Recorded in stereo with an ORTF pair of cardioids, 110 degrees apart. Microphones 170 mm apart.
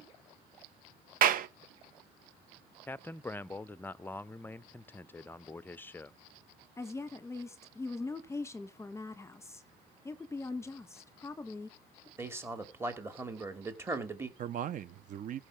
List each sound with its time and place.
1.2 s a clap: 60° right, 1.1 m
2.9 s a man speaking: 10° left, 0.6 m
6.8 s a woman speaking: 15° left, 1.2 m
12.2 s a man speaking: 15° right, 2.5 m
14.4 s a man speaking: 50° right, 0.8 m